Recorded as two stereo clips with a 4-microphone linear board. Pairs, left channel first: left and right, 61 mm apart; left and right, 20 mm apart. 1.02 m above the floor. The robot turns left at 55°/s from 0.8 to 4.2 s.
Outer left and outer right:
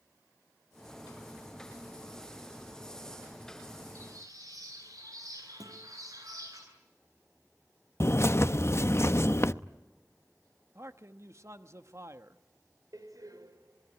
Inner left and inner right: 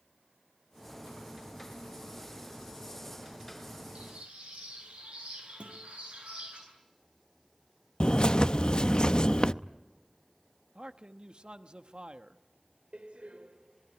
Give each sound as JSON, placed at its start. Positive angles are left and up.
{"t": 4.0, "sound": "a bird", "side_deg": -55, "distance_m": 10.0}
{"t": 5.6, "sound": "a guitar", "side_deg": -80, "distance_m": 6.5}
{"t": 8.0, "sound": "a bird", "side_deg": 45, "distance_m": 0.5}
{"t": 10.8, "sound": "a man speaking", "side_deg": -55, "distance_m": 1.1}
{"t": 12.9, "sound": "a door slam", "side_deg": -85, "distance_m": 2.5}